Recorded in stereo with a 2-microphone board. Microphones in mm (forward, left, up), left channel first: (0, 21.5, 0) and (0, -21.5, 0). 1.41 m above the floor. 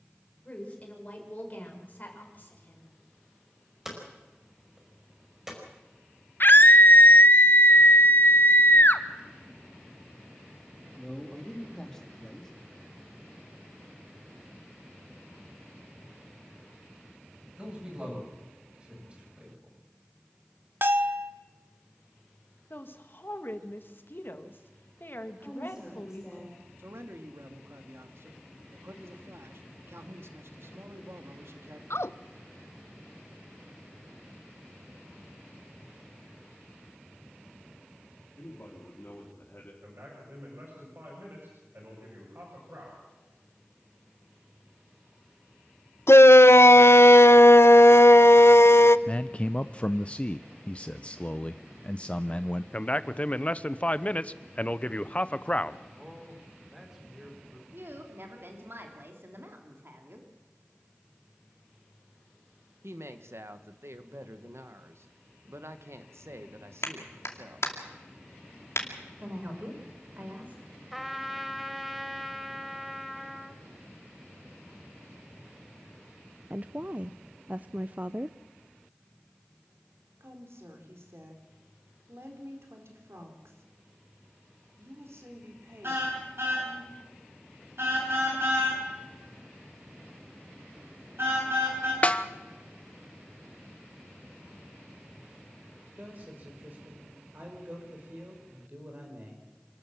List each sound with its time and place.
0.5 s a woman speaking: 30° left (ahead or behind), 6 m; by 2.9 s 45° left (ahead or behind), 5.5 m
3.9 s hammering: 5° right (ahead or behind), 5.5 m
6.4 s a scream: 45° left (ahead or behind), 1.3 m
11.0 s a man speaking: 10° left (ahead or behind), 2.5 m
17.6 s a man speaking: 25° right (ahead or behind), 8 m
20.8 s a bell: 55° right (ahead or behind), 1.1 m
22.7 s a woman speaking: 50° left (ahead or behind), 1.9 m
25.4 s a woman speaking: 10° right (ahead or behind), 6 m
26.8 s a man speaking: 70° right (ahead or behind), 2 m
31.9 s a woman speaking: 70° left (ahead or behind), 0.7 m
38.4 s a man speaking: 50° left (ahead or behind), 3.5 m
39.8 s a man speaking: 60° right (ahead or behind), 6.5 m
46.1 s a shout: 70° left (ahead or behind), 0.8 m
49.1 s a man speaking: 25° left (ahead or behind), 0.5 m
52.7 s a man speaking: 30° left (ahead or behind), 0.8 m
55.9 s a man speaking: 10° right (ahead or behind), 5 m
57.7 s a woman speaking: 55° right (ahead or behind), 3.5 m
62.8 s a woman speaking: 75° right (ahead or behind), 1.6 m
66.8 s a clap: 80° left, 2.5 m
69.2 s a woman speaking: 40° right (ahead or behind), 5.5 m
70.9 s a trumpet: 5° right (ahead or behind), 1.3 m
76.5 s a woman speaking: 35° right (ahead or behind), 0.5 m
80.2 s a woman speaking: 75° right (ahead or behind), 4.5 m
85.8 s a car horn: 60° right (ahead or behind), 7 m
92.0 s a snare drum: 30° left (ahead or behind), 1.1 m
96.0 s a man speaking: 40° right (ahead or behind), 5 m